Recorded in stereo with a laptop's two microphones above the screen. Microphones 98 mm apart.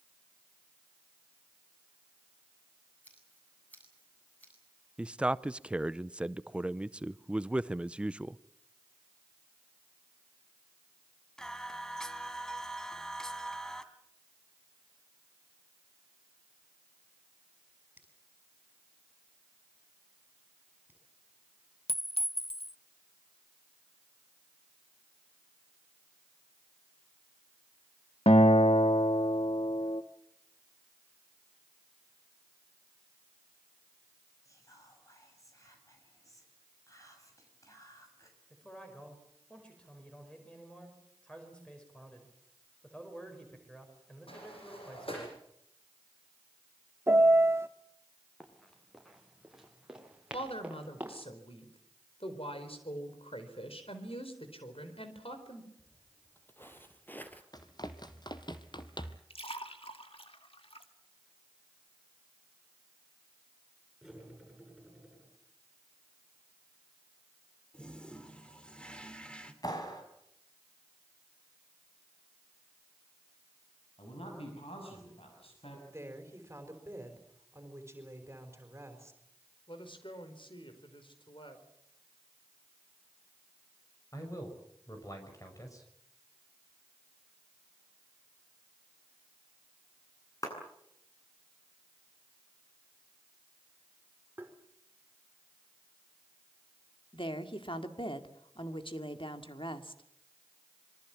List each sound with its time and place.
3.0 s scissors: 15° left (ahead or behind), 8.5 m
5.0 s a man speaking: 10° right (ahead or behind), 0.6 m
11.4 s singing: 5° left (ahead or behind), 2.5 m
18.0 s a finger snap: 15° right (ahead or behind), 6 m
21.9 s a clink: 75° left (ahead or behind), 0.6 m
28.3 s a guitar: 85° left, 1.3 m
34.5 s whispering: 35° left (ahead or behind), 6.5 m
38.5 s a man speaking: 10° left (ahead or behind), 5 m
44.3 s a sliding door: 70° left (ahead or behind), 8 m
47.1 s a piano: 25° right (ahead or behind), 1.0 m
48.4 s running footsteps: 10° left (ahead or behind), 6.5 m; by 51.2 s 15° right (ahead or behind), 7.5 m
50.3 s a woman speaking: 75° left (ahead or behind), 4.5 m
55.8 s footsteps: 25° left (ahead or behind), 3.5 m; by 57.4 s 15° left (ahead or behind), 1.4 m
57.5 s running footsteps: 40° left (ahead or behind), 2 m; by 59.2 s 50° left (ahead or behind), 1.6 m
59.3 s a splash: 70° left (ahead or behind), 1.9 m
64.0 s cutlery clinking: centre (ahead or behind), 9 m
67.7 s a toilet flushing: 10° left (ahead or behind), 3 m
69.6 s a clap: 40° left (ahead or behind), 5.5 m
74.0 s a man speaking: 75° left (ahead or behind), 6.5 m
75.9 s a woman speaking: 25° right (ahead or behind), 4.5 m
79.7 s a man speaking: 60° left (ahead or behind), 4.5 m
84.1 s a man speaking: 35° left (ahead or behind), 6 m
90.4 s a clap: 35° left (ahead or behind), 8.5 m
94.4 s tapping: 20° right (ahead or behind), 3.5 m
97.1 s a woman speaking: 60° left (ahead or behind), 2 m